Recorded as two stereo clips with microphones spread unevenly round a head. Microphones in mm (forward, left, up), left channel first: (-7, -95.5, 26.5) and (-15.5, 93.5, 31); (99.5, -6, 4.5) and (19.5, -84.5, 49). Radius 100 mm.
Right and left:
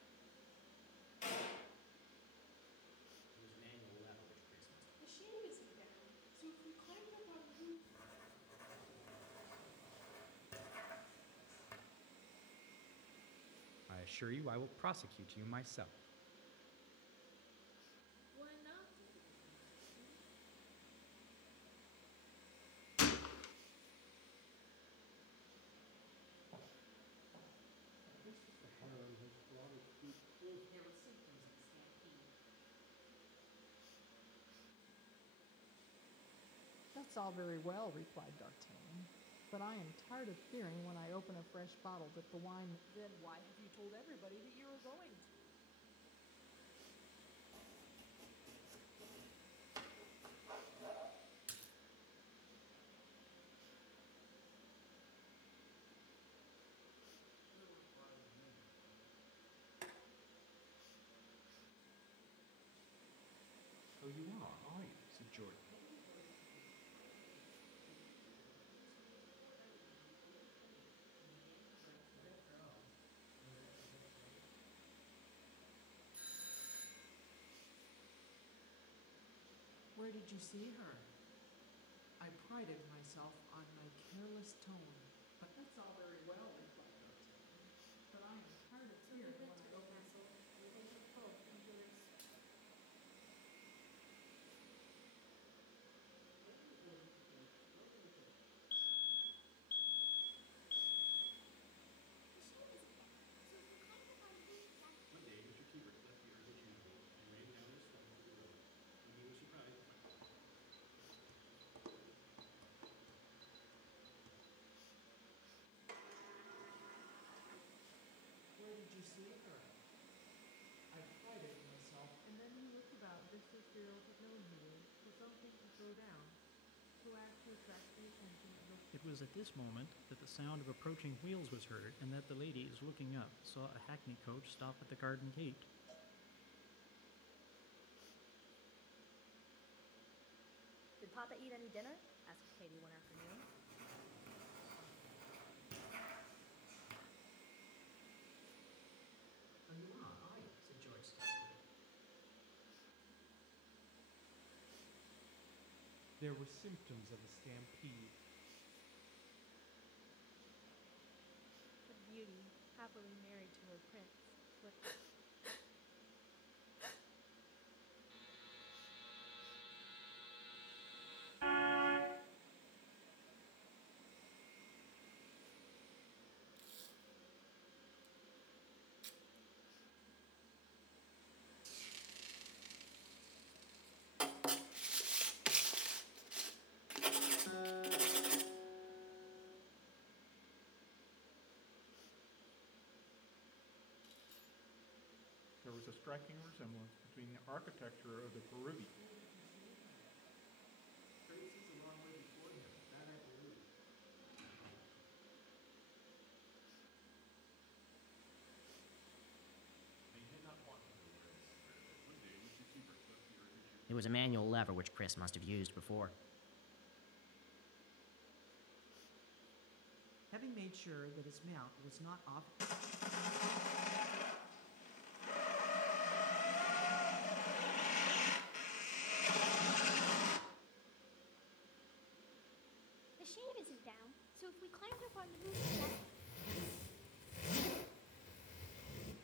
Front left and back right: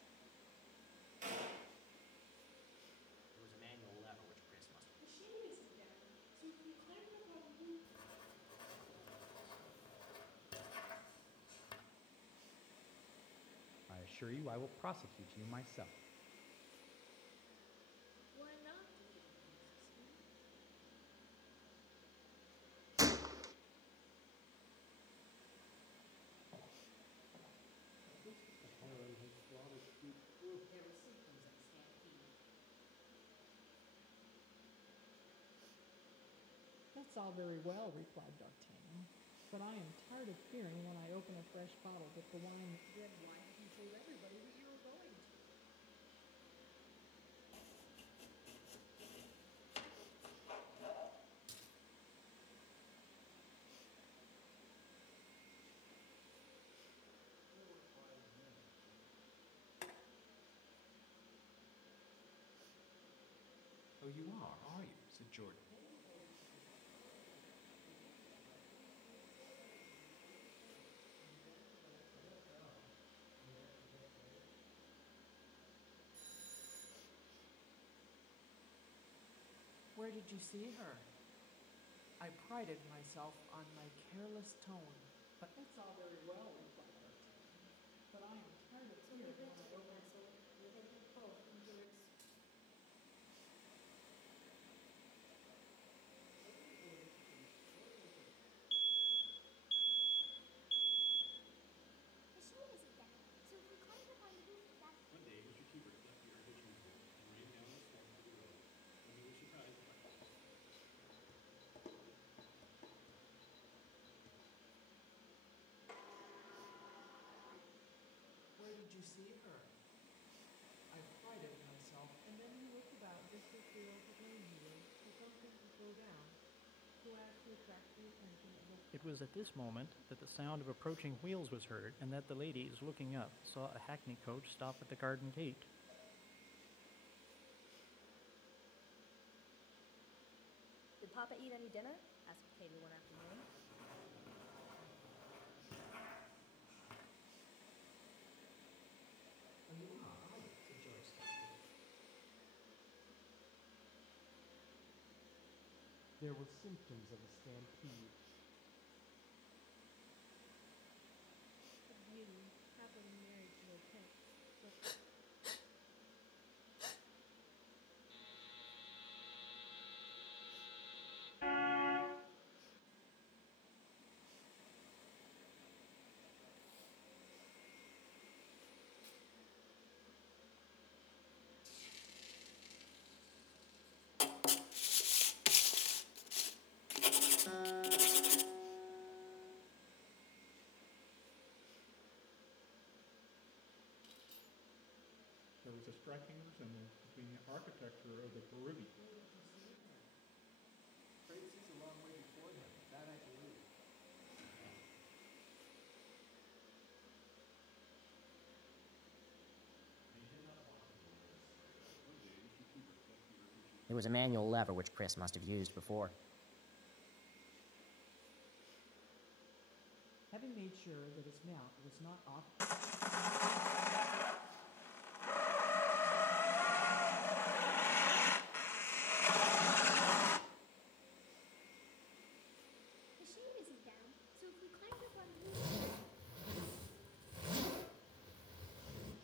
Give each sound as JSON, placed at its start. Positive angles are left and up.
{"t": 1.2, "sound": "a gunshot", "azimuth_deg": -140, "distance_m": 2.0}
{"t": 3.4, "sound": "a man speaking", "azimuth_deg": -45, "distance_m": 5.0}
{"t": 5.0, "sound": "a woman speaking", "azimuth_deg": -150, "distance_m": 5.0}
{"t": 7.8, "sound": "writing", "azimuth_deg": -10, "distance_m": 3.0}
{"t": 13.9, "sound": "a man speaking", "azimuth_deg": 125, "distance_m": 0.8}
{"t": 18.3, "sound": "a woman speaking", "azimuth_deg": 50, "distance_m": 3.0}
{"t": 23.0, "sound": "a gunshot", "azimuth_deg": -75, "distance_m": 0.8}
{"t": 26.4, "sound": "footsteps", "azimuth_deg": 150, "distance_m": 8.0}
{"t": 28.2, "sound": "a man speaking", "azimuth_deg": 135, "distance_m": 3.0}
{"t": 30.7, "sound": "a man speaking", "azimuth_deg": 75, "distance_m": 3.5}
{"t": 37.0, "sound": "a woman speaking", "azimuth_deg": -160, "distance_m": 0.8}
{"t": 42.9, "sound": "a woman speaking", "azimuth_deg": -165, "distance_m": 1.2}
{"t": 47.5, "sound": "chopping", "azimuth_deg": 20, "distance_m": 2.5}
{"t": 51.5, "sound": "a splash", "azimuth_deg": 170, "distance_m": 3.5}
{"t": 57.5, "sound": "a man speaking", "azimuth_deg": -105, "distance_m": 3.0}
{"t": 59.8, "sound": "boiling", "azimuth_deg": 40, "distance_m": 2.5}
{"t": 64.0, "sound": "a woman speaking", "azimuth_deg": 40, "distance_m": 1.9}
{"t": 65.7, "sound": "a woman speaking", "azimuth_deg": 115, "distance_m": 8.0}
{"t": 72.2, "sound": "a man speaking", "azimuth_deg": 130, "distance_m": 9.5}
{"t": 76.1, "sound": "a doorbell", "azimuth_deg": 175, "distance_m": 1.1}
{"t": 80.0, "sound": "a woman speaking", "azimuth_deg": -65, "distance_m": 1.9}
{"t": 85.6, "sound": "a woman speaking", "azimuth_deg": -105, "distance_m": 3.0}
{"t": 89.0, "sound": "a woman speaking", "azimuth_deg": 70, "distance_m": 5.0}
{"t": 92.2, "sound": "a splash", "azimuth_deg": 175, "distance_m": 6.5}
{"t": 96.4, "sound": "a woman speaking", "azimuth_deg": 110, "distance_m": 5.5}
{"t": 98.7, "sound": "a fire alarm", "azimuth_deg": -40, "distance_m": 1.9}
{"t": 102.3, "sound": "a woman speaking", "azimuth_deg": -70, "distance_m": 1.8}
{"t": 105.1, "sound": "a man speaking", "azimuth_deg": 65, "distance_m": 4.5}
{"t": 110.0, "sound": "keys jangling", "azimuth_deg": 95, "distance_m": 2.5}
{"t": 115.9, "sound": "a sliding door", "azimuth_deg": 135, "distance_m": 3.5}
{"t": 118.6, "sound": "a woman speaking", "azimuth_deg": 40, "distance_m": 5.5}
{"t": 122.2, "sound": "a woman speaking", "azimuth_deg": -120, "distance_m": 1.2}
{"t": 128.9, "sound": "a man speaking", "azimuth_deg": -60, "distance_m": 0.7}
{"t": 135.9, "sound": "a cowbell", "azimuth_deg": 165, "distance_m": 8.5}
{"t": 141.0, "sound": "a woman speaking", "azimuth_deg": 5, "distance_m": 1.2}
{"t": 143.0, "sound": "writing", "azimuth_deg": 135, "distance_m": 4.5}
{"t": 149.7, "sound": "a woman speaking", "azimuth_deg": 105, "distance_m": 5.5}
{"t": 151.2, "sound": "a violin", "azimuth_deg": 165, "distance_m": 2.5}
{"t": 156.2, "sound": "a man speaking", "azimuth_deg": 125, "distance_m": 0.8}
{"t": 161.9, "sound": "a woman speaking", "azimuth_deg": 180, "distance_m": 0.9}
{"t": 164.8, "sound": "breathing", "azimuth_deg": -10, "distance_m": 0.9}
{"t": 168.1, "sound": "a buzzer", "azimuth_deg": 5, "distance_m": 8.0}
{"t": 171.4, "sound": "a car horn", "azimuth_deg": 95, "distance_m": 4.5}
{"t": 176.6, "sound": "tape being pulled", "azimuth_deg": 125, "distance_m": 1.5}
{"t": 181.6, "sound": "frying", "azimuth_deg": 100, "distance_m": 3.0}
{"t": 184.2, "sound": "writing", "azimuth_deg": 15, "distance_m": 1.0}
{"t": 187.5, "sound": "a guitar", "azimuth_deg": -65, "distance_m": 3.5}
{"t": 194.0, "sound": "keys jangling", "azimuth_deg": -55, "distance_m": 6.5}
{"t": 195.6, "sound": "a man speaking", "azimuth_deg": -170, "distance_m": 1.6}
{"t": 199.0, "sound": "a woman speaking", "azimuth_deg": 40, "distance_m": 3.0}
{"t": 201.3, "sound": "a woman speaking", "azimuth_deg": -85, "distance_m": 4.0}
{"t": 204.2, "sound": "a drawer", "azimuth_deg": 90, "distance_m": 5.0}
{"t": 210.1, "sound": "a man speaking", "azimuth_deg": 175, "distance_m": 9.5}
{"t": 212.1, "sound": "a man speaking", "azimuth_deg": 110, "distance_m": 3.0}
{"t": 213.9, "sound": "a man speaking", "azimuth_deg": -70, "distance_m": 0.5}
{"t": 220.3, "sound": "a man speaking", "azimuth_deg": 115, "distance_m": 0.9}
{"t": 222.6, "sound": "sawing", "azimuth_deg": -40, "distance_m": 1.1}
{"t": 233.2, "sound": "a woman speaking", "azimuth_deg": -170, "distance_m": 1.0}
{"t": 234.9, "sound": "a zipper", "azimuth_deg": -130, "distance_m": 2.0}